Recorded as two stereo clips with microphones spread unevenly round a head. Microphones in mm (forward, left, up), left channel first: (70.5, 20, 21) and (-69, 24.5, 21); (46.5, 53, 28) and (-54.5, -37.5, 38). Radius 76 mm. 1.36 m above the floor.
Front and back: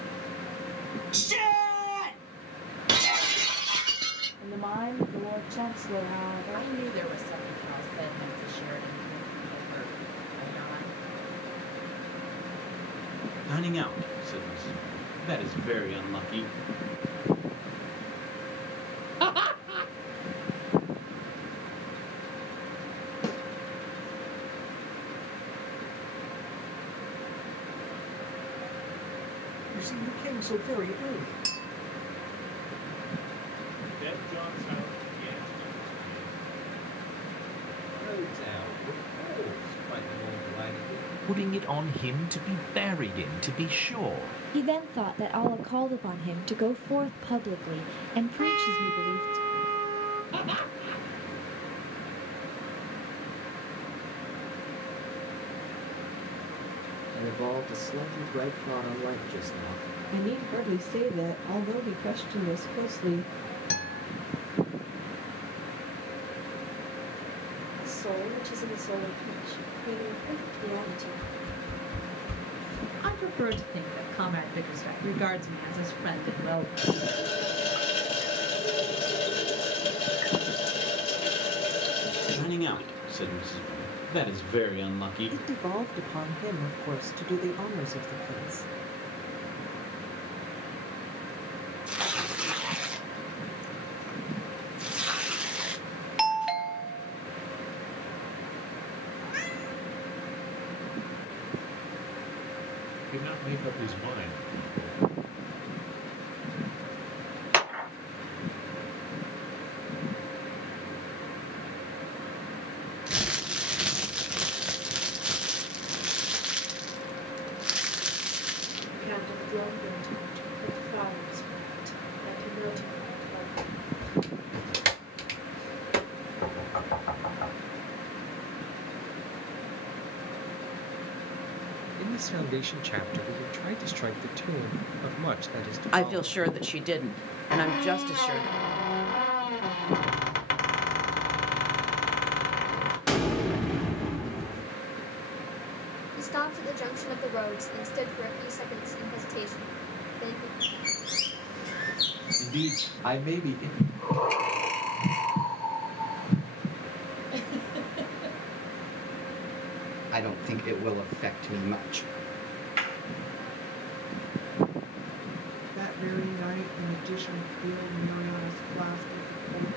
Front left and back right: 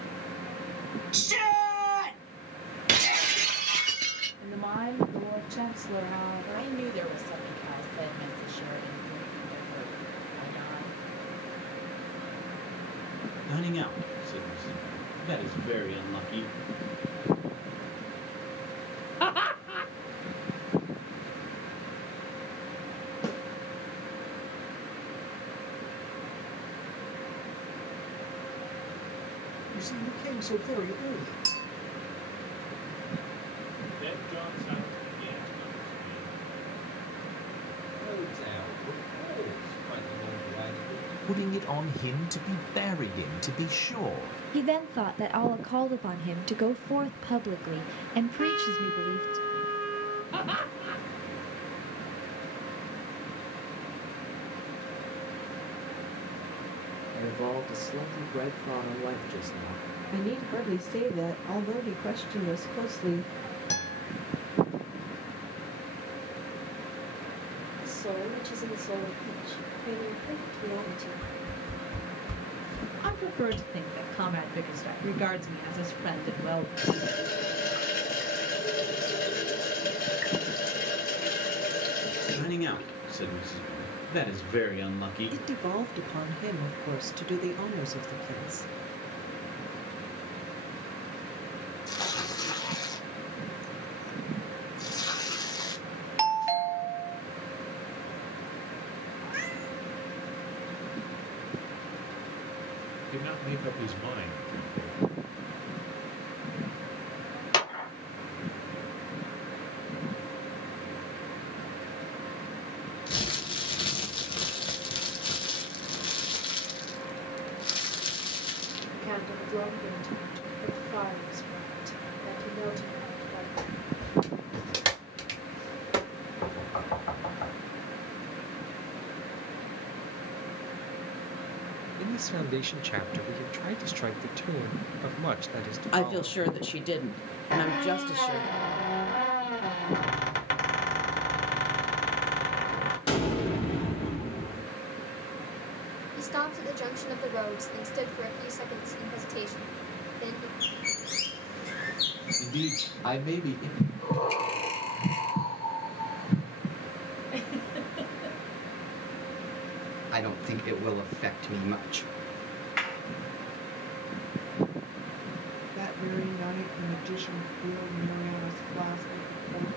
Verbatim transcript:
Shit! In the mind of the Lord Chancellor, however, I knew there was something else, said Missus Sheridan, thinking of her anon. Dining out, said Missus Bennet. That is very unlucky. You see, you came so very early. Then John Silence began to understand. No doubt, of course, cried the Lord delightedly. Putting it on him to be burying, to be sure. He then thought that Allah called upon him to go forth publicly and preach his new belief. There evolved a slightly bright thought on life just now. I need hardly say that, although he questioned us closely, the soul which is in the soul of each, craving a perfect beatitude. I prefer to think that Comrade Bickersdyke regards me as his friend and well. Dining out, said Missus Bennet. That is very unlucky. It devolved upon him, of course, to do the honors of the place. He could not make up his mind, Temple. The candle had long burnt out, but the fire was bright, like a melting round butter. In this foundation chapter, we have tried to strike the tone of much that is to follow. I feel sure that she didn't, and I'm just as sure. He stopped at the junction of the roads and stood for a few seconds in hesitation. Then he... Indeed, I may be in... I don't think it will affect me much. That very night, the magician filled Mariana's flask with the poison.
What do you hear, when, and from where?
1.1 s a shout: 130° right, 1.9 m
2.9 s breaking glass: 125° right, 0.7 m
4.4 s a woman speaking: 120° right, 0.6 m
6.5 s a woman speaking: 175° right, 1.2 m
13.5 s a man speaking: 90° left, 1.4 m
19.2 s laughter: 120° left, 0.7 m
23.2 s a snare drum: 5° right, 0.7 m
29.7 s a man speaking: 100° left, 1.4 m
31.4 s a bell: 160° left, 2.5 m
34.0 s a man speaking: 170° left, 2 m
37.9 s a man speaking: 160° left, 2.5 m
41.3 s a man speaking: 100° left, 0.6 m
44.5 s a woman speaking: 145° right, 0.5 m
48.4 s a trumpet: 165° right, 2 m
50.3 s laughter: 140° left, 1.7 m
57.1 s a man speaking: 170° right, 1.4 m
60.1 s a woman speaking: 135° left, 0.7 m
63.7 s a guitar: straight ahead, 1.1 m
67.8 s a woman speaking: 165° left, 2.5 m
71.2 s a whoosh: 165° left, 2.5 m
73.0 s a woman speaking: 170° right, 0.7 m
76.8 s a running tap: 35° left, 0.7 m
82.3 s a man speaking: 55° left, 1.0 m
85.3 s a woman speaking: 105° right, 0.7 m
91.9 s tearing paper: 95° left, 0.7 m
96.2 s a doorbell: 100° right, 0.6 m
99.2 s a cat meowing: 115° right, 1.2 m
103.1 s a man speaking: 155° right, 1.0 m
107.5 s a clap: 100° left, 1.1 m
113.1 s crumpling: 95° left, 0.7 m
118.9 s a woman speaking: 160° left, 2.5 m
123.6 s a clap: 165° left, 2.5 m
126.4 s knocking: 10° left, 1.2 m
132.0 s a man speaking: 160° right, 0.5 m
135.9 s a woman speaking: 95° left, 0.7 m
137.5 s a squeak: 15° left, 1.2 m
143.1 s an explosion: 85° left, 1.3 m
146.2 s a woman speaking: 75° right, 0.7 m
150.6 s a bird: 55° left, 0.7 m
152.4 s a man speaking: 105° left, 1.7 m
153.8 s breathing: 75° left, 1.0 m
157.3 s a giggle: 125° left, 1.2 m
160.1 s a man speaking: 140° right, 1.2 m
162.8 s a clap: 135° left, 2.0 m
165.8 s a woman speaking: 175° right, 1.0 m